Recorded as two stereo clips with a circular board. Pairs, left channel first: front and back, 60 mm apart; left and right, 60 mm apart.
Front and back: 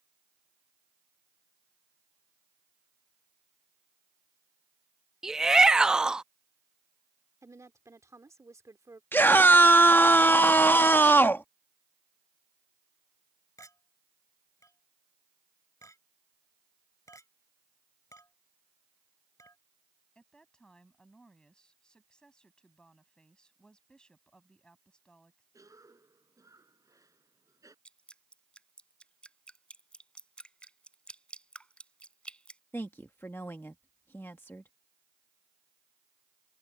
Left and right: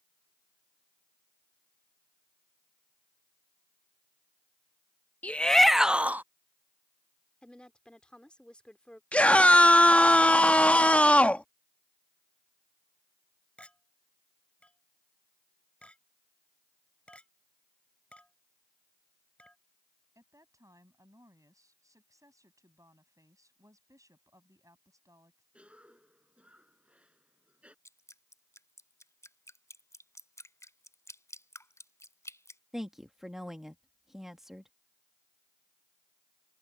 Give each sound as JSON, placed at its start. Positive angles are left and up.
{"t": 5.2, "sound": "a shout", "azimuth_deg": 105}
{"t": 7.4, "sound": "a woman speaking", "azimuth_deg": 160}
{"t": 9.1, "sound": "a scream", "azimuth_deg": 35}
{"t": 13.6, "sound": "a clink", "azimuth_deg": 20}
{"t": 20.1, "sound": "a woman speaking", "azimuth_deg": -75}
{"t": 25.5, "sound": "a cough", "azimuth_deg": -160}
{"t": 27.9, "sound": "dripping", "azimuth_deg": 70}
{"t": 32.7, "sound": "a woman speaking", "azimuth_deg": -10}